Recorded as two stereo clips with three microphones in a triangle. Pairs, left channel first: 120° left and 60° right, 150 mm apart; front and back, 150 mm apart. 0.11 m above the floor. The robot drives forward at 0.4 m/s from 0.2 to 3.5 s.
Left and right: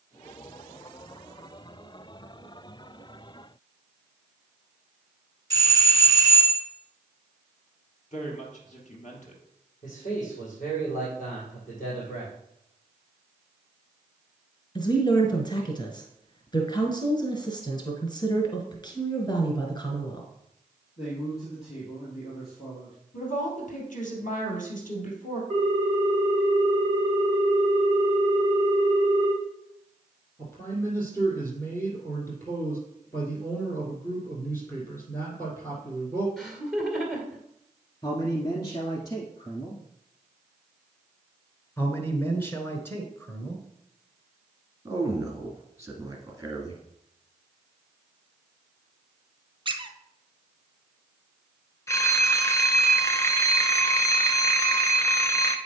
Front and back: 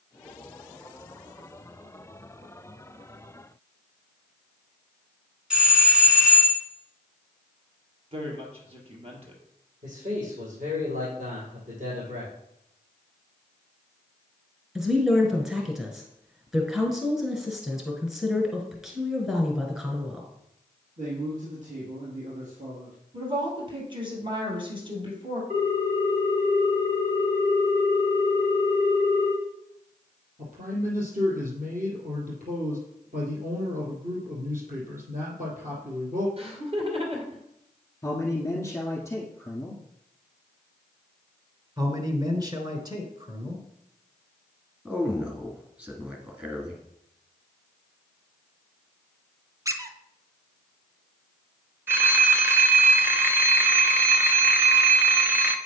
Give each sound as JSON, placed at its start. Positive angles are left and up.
{"t": 5.5, "sound": "a doorbell", "azimuth_deg": -100, "distance_m": 1.7}
{"t": 8.1, "sound": "a woman speaking", "azimuth_deg": 140, "distance_m": 2.5}
{"t": 9.8, "sound": "a man speaking", "azimuth_deg": 150, "distance_m": 4.0}
{"t": 14.8, "sound": "a woman speaking", "azimuth_deg": 95, "distance_m": 1.3}
{"t": 21.0, "sound": "a man speaking", "azimuth_deg": 160, "distance_m": 3.5}
{"t": 23.1, "sound": "a woman speaking", "azimuth_deg": 130, "distance_m": 3.0}
{"t": 25.5, "sound": "a ringtone", "azimuth_deg": -175, "distance_m": 3.5}
{"t": 30.4, "sound": "a man speaking", "azimuth_deg": -170, "distance_m": 3.5}
{"t": 36.4, "sound": "laughter", "azimuth_deg": -155, "distance_m": 2.5}
{"t": 38.0, "sound": "a man speaking", "azimuth_deg": 60, "distance_m": 1.8}
{"t": 41.8, "sound": "a man speaking", "azimuth_deg": 175, "distance_m": 1.5}
{"t": 44.9, "sound": "a man speaking", "azimuth_deg": -105, "distance_m": 1.6}
{"t": 49.6, "sound": "a squeak", "azimuth_deg": -110, "distance_m": 0.7}
{"t": 51.9, "sound": "a phone ringing", "azimuth_deg": 135, "distance_m": 0.7}